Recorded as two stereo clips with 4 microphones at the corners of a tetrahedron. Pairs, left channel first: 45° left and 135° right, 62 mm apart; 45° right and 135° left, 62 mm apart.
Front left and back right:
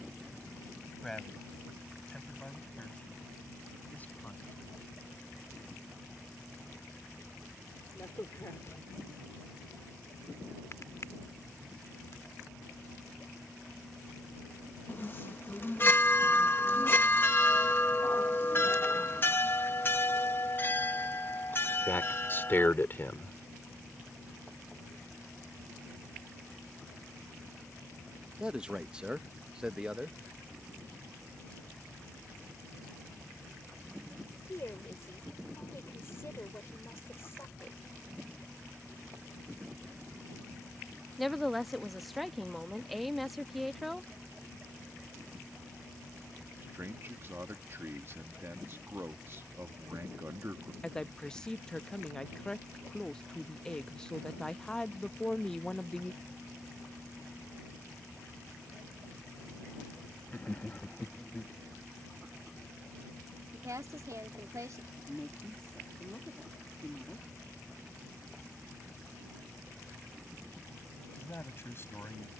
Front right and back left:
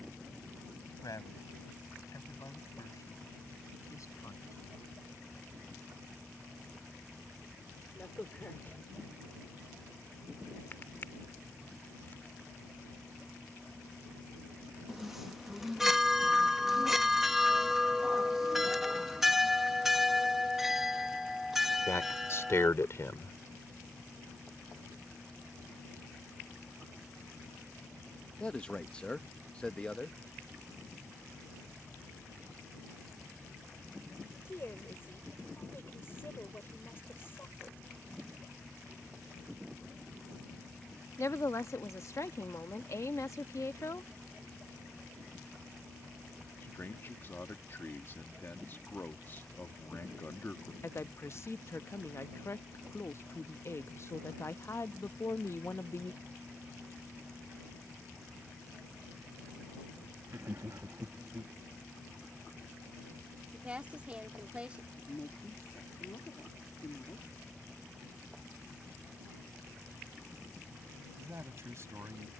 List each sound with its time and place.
1.0 s a man speaking: 40° right; by 4.9 s 15° right
8.0 s a crack: 10° left
14.9 s a chime: 50° left
21.9 s a man speaking: 10° right
28.4 s a man speaking: 85° right
34.5 s a woman speaking: straight ahead
41.2 s a woman speaking: 45° right
46.6 s a man speaking: 90° right
50.8 s a woman speaking: 30° right
60.3 s laughter: 105° left
63.5 s a woman speaking: 160° right
65.0 s a woman speaking: 30° right
71.2 s a man speaking: 95° left